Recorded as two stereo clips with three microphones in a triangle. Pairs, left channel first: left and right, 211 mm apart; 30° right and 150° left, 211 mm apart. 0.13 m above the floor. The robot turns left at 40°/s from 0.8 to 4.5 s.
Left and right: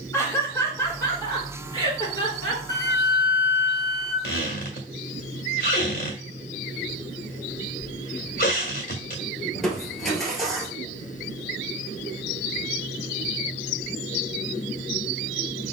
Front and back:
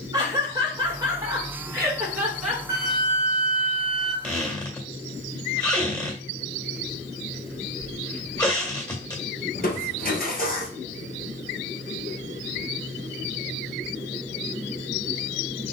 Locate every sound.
0.1 s laughter: 135° left, 1.7 m; by 2.6 s 65° left, 1.7 m
2.7 s a flute: 120° left, 1.7 m; by 4.1 s 60° left, 1.7 m
4.2 s a squeak: 55° left, 1.8 m; by 9.2 s 45° left, 1.8 m
9.6 s crushing: straight ahead, 1.2 m